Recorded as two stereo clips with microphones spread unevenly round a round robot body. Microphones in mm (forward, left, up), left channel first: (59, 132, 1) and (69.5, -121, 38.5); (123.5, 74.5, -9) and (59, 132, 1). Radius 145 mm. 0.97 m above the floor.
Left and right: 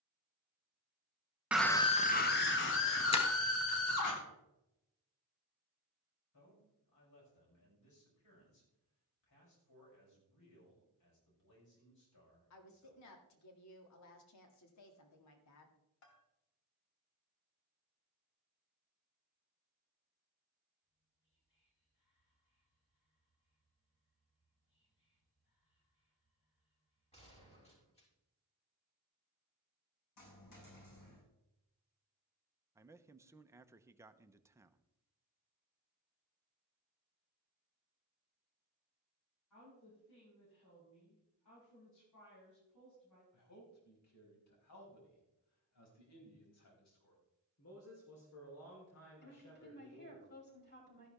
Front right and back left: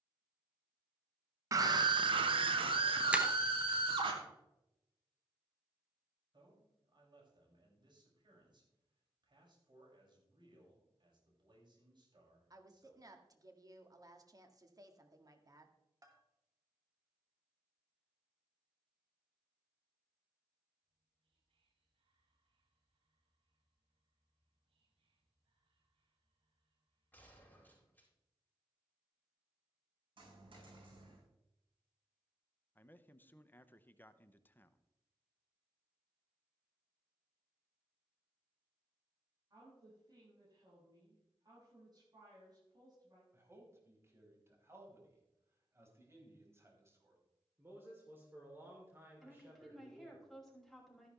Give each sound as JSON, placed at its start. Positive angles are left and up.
{"t": 1.5, "sound": "a scream", "azimuth_deg": 180, "distance_m": 0.7}
{"t": 3.1, "sound": "breaking glass", "azimuth_deg": 150, "distance_m": 0.9}
{"t": 6.3, "sound": "a man speaking", "azimuth_deg": 110, "distance_m": 6.5}
{"t": 12.5, "sound": "a woman speaking", "azimuth_deg": 90, "distance_m": 2.0}
{"t": 16.0, "sound": "a bell", "azimuth_deg": 90, "distance_m": 2.0}
{"t": 20.8, "sound": "whispering", "azimuth_deg": 145, "distance_m": 6.0}
{"t": 27.1, "sound": "a gunshot", "azimuth_deg": 25, "distance_m": 6.0}
{"t": 30.2, "sound": "a dropped coin", "azimuth_deg": 130, "distance_m": 8.0}
{"t": 32.8, "sound": "a man speaking", "azimuth_deg": -5, "distance_m": 0.8}
{"t": 39.5, "sound": "a woman speaking", "azimuth_deg": 100, "distance_m": 7.5}
{"t": 43.3, "sound": "a man speaking", "azimuth_deg": 80, "distance_m": 5.0}
{"t": 47.6, "sound": "a man speaking", "azimuth_deg": 75, "distance_m": 3.5}
{"t": 49.2, "sound": "a woman speaking", "azimuth_deg": 45, "distance_m": 6.0}